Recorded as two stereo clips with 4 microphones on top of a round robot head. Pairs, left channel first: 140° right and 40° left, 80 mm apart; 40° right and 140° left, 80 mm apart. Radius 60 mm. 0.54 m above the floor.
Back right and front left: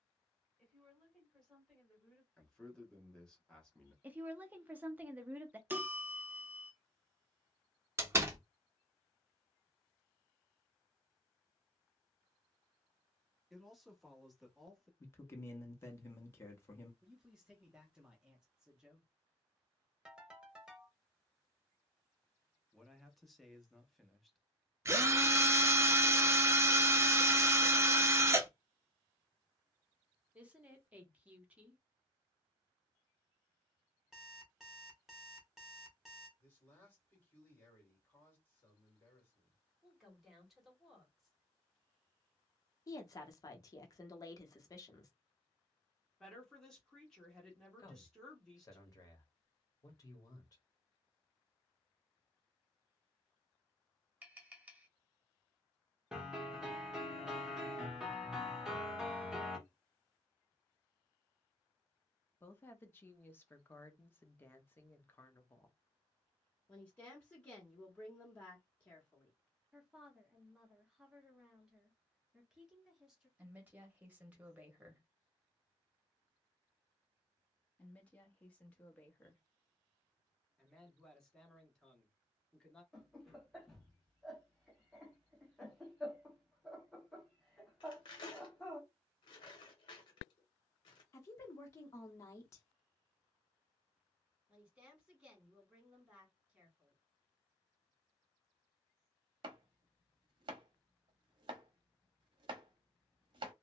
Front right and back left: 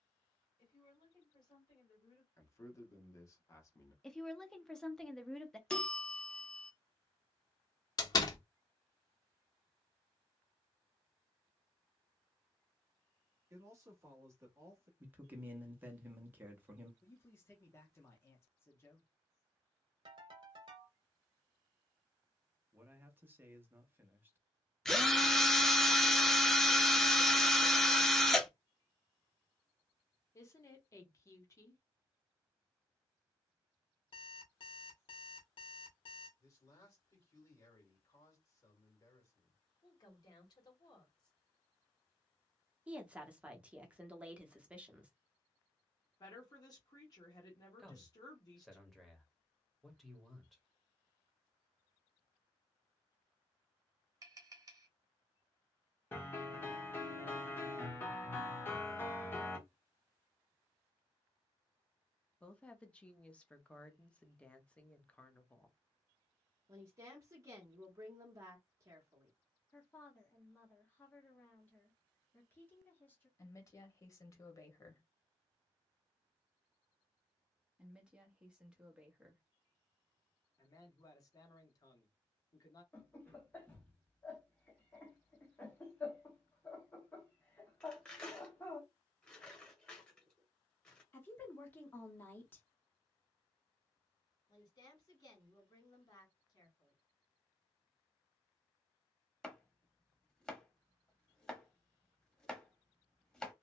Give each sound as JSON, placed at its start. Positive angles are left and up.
{"t": 0.6, "sound": "a woman speaking", "azimuth_deg": -55, "distance_m": 1.8}
{"t": 2.4, "sound": "a man speaking", "azimuth_deg": -65, "distance_m": 1.2}
{"t": 4.0, "sound": "a woman speaking", "azimuth_deg": 30, "distance_m": 0.6}
{"t": 5.7, "sound": "a bell", "azimuth_deg": 20, "distance_m": 0.6}
{"t": 8.0, "sound": "a door slam", "azimuth_deg": -15, "distance_m": 0.7}
{"t": 13.5, "sound": "a man speaking", "azimuth_deg": 130, "distance_m": 1.3}
{"t": 15.0, "sound": "a man speaking", "azimuth_deg": -170, "distance_m": 0.8}
{"t": 17.0, "sound": "a man speaking", "azimuth_deg": -35, "distance_m": 0.8}
{"t": 20.1, "sound": "a ringtone", "azimuth_deg": 120, "distance_m": 0.8}
{"t": 22.7, "sound": "a man speaking", "azimuth_deg": 135, "distance_m": 0.7}
{"t": 24.9, "sound": "a drill", "azimuth_deg": 40, "distance_m": 0.5}
{"t": 30.4, "sound": "a woman speaking", "azimuth_deg": -25, "distance_m": 1.0}
{"t": 34.1, "sound": "an alarm clock", "azimuth_deg": -45, "distance_m": 0.9}
{"t": 36.4, "sound": "a man speaking", "azimuth_deg": -80, "distance_m": 1.8}
{"t": 39.8, "sound": "a woman speaking", "azimuth_deg": -50, "distance_m": 1.7}
{"t": 42.9, "sound": "a woman speaking", "azimuth_deg": -150, "distance_m": 0.8}
{"t": 46.2, "sound": "a woman speaking", "azimuth_deg": -55, "distance_m": 1.4}
{"t": 47.8, "sound": "a man speaking", "azimuth_deg": -130, "distance_m": 1.2}
{"t": 54.2, "sound": "tapping", "azimuth_deg": 110, "distance_m": 0.9}
{"t": 56.1, "sound": "a piano", "azimuth_deg": -35, "distance_m": 1.2}
{"t": 62.4, "sound": "a woman speaking", "azimuth_deg": -105, "distance_m": 0.7}
{"t": 66.7, "sound": "a woman speaking", "azimuth_deg": 160, "distance_m": 1.0}
{"t": 69.7, "sound": "a woman speaking", "azimuth_deg": -35, "distance_m": 1.0}
{"t": 73.4, "sound": "a woman speaking", "azimuth_deg": -20, "distance_m": 1.2}
{"t": 77.8, "sound": "a woman speaking", "azimuth_deg": -160, "distance_m": 0.9}
{"t": 80.6, "sound": "a man speaking", "azimuth_deg": -60, "distance_m": 1.1}
{"t": 82.9, "sound": "laughter", "azimuth_deg": -55, "distance_m": 1.1}
{"t": 87.8, "sound": "cutlery clinking", "azimuth_deg": -120, "distance_m": 1.0}
{"t": 91.1, "sound": "a woman speaking", "azimuth_deg": -100, "distance_m": 1.0}
{"t": 94.5, "sound": "a woman speaking", "azimuth_deg": -40, "distance_m": 2.0}
{"t": 99.4, "sound": "chopping", "azimuth_deg": 40, "distance_m": 0.8}